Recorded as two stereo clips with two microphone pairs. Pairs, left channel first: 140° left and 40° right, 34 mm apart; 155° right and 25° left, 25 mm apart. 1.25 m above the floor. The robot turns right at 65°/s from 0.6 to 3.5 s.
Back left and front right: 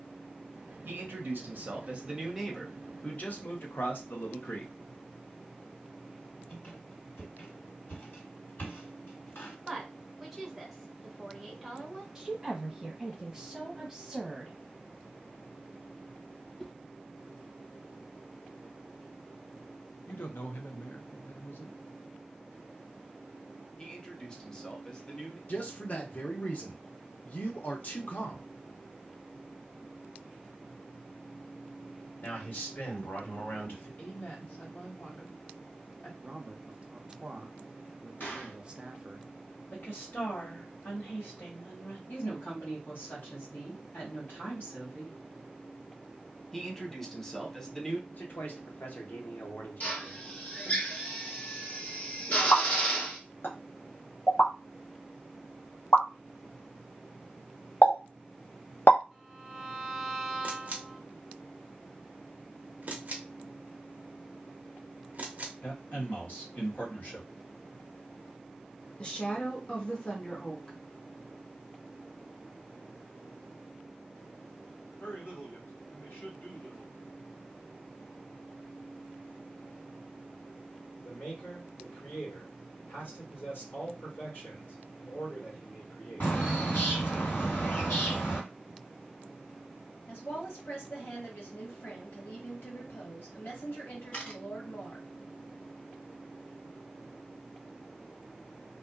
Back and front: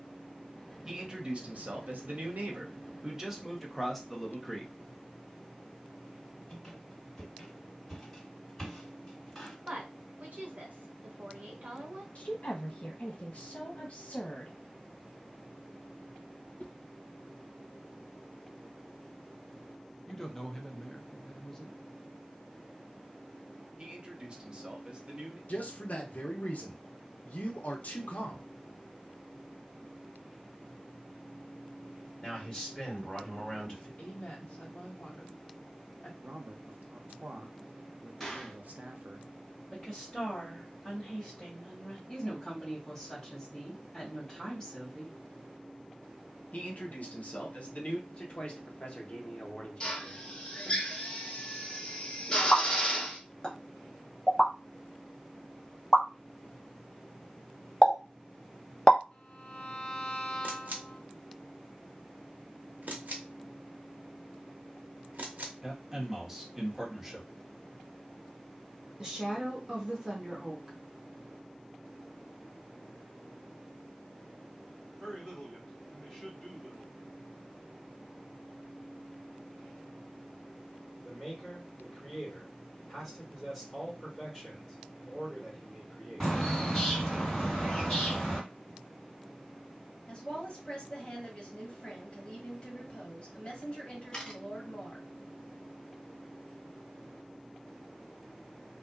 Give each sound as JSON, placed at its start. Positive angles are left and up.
{"t": 0.8, "sound": "a man speaking", "azimuth_deg": -55, "distance_m": 0.8}
{"t": 6.5, "sound": "a squeak", "azimuth_deg": 125, "distance_m": 1.9}
{"t": 9.7, "sound": "a woman speaking", "azimuth_deg": 50, "distance_m": 1.0}
{"t": 12.2, "sound": "a woman speaking", "azimuth_deg": -130, "distance_m": 0.6}
{"t": 16.6, "sound": "a whoosh", "azimuth_deg": -145, "distance_m": 0.7}
{"t": 20.1, "sound": "a man speaking", "azimuth_deg": 130, "distance_m": 0.6}
{"t": 23.8, "sound": "a man speaking", "azimuth_deg": 75, "distance_m": 0.8}
{"t": 25.5, "sound": "a man speaking", "azimuth_deg": 175, "distance_m": 0.8}
{"t": 32.2, "sound": "a man speaking", "azimuth_deg": 130, "distance_m": 1.8}
{"t": 34.0, "sound": "a woman speaking", "azimuth_deg": 165, "distance_m": 1.2}
{"t": 36.2, "sound": "a man speaking", "azimuth_deg": 25, "distance_m": 0.6}
{"t": 38.2, "sound": "a gunshot", "azimuth_deg": 125, "distance_m": 1.9}
{"t": 39.7, "sound": "a woman speaking", "azimuth_deg": 120, "distance_m": 1.6}
{"t": 42.1, "sound": "a woman speaking", "azimuth_deg": 130, "distance_m": 2.0}
{"t": 46.5, "sound": "a man speaking", "azimuth_deg": -145, "distance_m": 0.9}
{"t": 48.1, "sound": "a man speaking", "azimuth_deg": 160, "distance_m": 1.0}
{"t": 49.8, "sound": "a drill", "azimuth_deg": 150, "distance_m": 1.2}
{"t": 52.5, "sound": "a pop", "azimuth_deg": 140, "distance_m": 0.8}
{"t": 59.1, "sound": "a violin", "azimuth_deg": -130, "distance_m": 0.6}
{"t": 60.4, "sound": "a camera shutter", "azimuth_deg": 5, "distance_m": 0.6}
{"t": 65.6, "sound": "a man speaking", "azimuth_deg": 105, "distance_m": 1.0}
{"t": 69.0, "sound": "a woman speaking", "azimuth_deg": 85, "distance_m": 0.9}
{"t": 75.0, "sound": "a man speaking", "azimuth_deg": 120, "distance_m": 1.9}
{"t": 81.0, "sound": "a man speaking", "azimuth_deg": 125, "distance_m": 1.6}
{"t": 86.2, "sound": "a bird", "azimuth_deg": 125, "distance_m": 2.0}
{"t": 90.1, "sound": "a woman speaking", "azimuth_deg": 150, "distance_m": 1.5}
{"t": 94.1, "sound": "a camera shutter", "azimuth_deg": 145, "distance_m": 1.6}